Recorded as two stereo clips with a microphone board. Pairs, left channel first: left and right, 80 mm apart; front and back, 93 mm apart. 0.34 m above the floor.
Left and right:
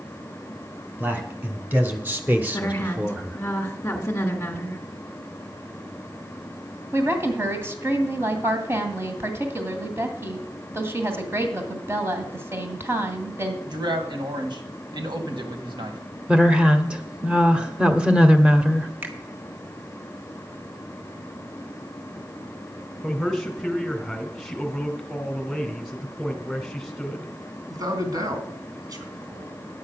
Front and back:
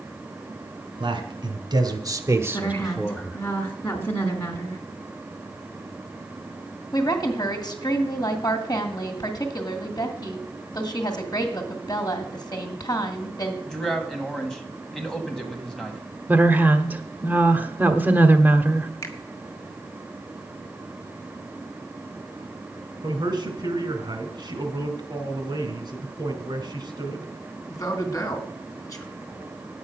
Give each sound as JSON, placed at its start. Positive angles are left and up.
{"t": 1.0, "sound": "a man speaking", "azimuth_deg": -155, "distance_m": 2.5}
{"t": 2.5, "sound": "a woman speaking", "azimuth_deg": 35, "distance_m": 1.5}
{"t": 6.9, "sound": "a woman speaking", "azimuth_deg": -35, "distance_m": 2.0}
{"t": 13.7, "sound": "a man speaking", "azimuth_deg": -85, "distance_m": 2.0}
{"t": 16.3, "sound": "a woman speaking", "azimuth_deg": -145, "distance_m": 1.0}
{"t": 19.0, "sound": "a finger snap", "azimuth_deg": -35, "distance_m": 1.5}
{"t": 23.0, "sound": "a man speaking", "azimuth_deg": 180, "distance_m": 2.0}
{"t": 27.7, "sound": "a man speaking", "azimuth_deg": -55, "distance_m": 3.0}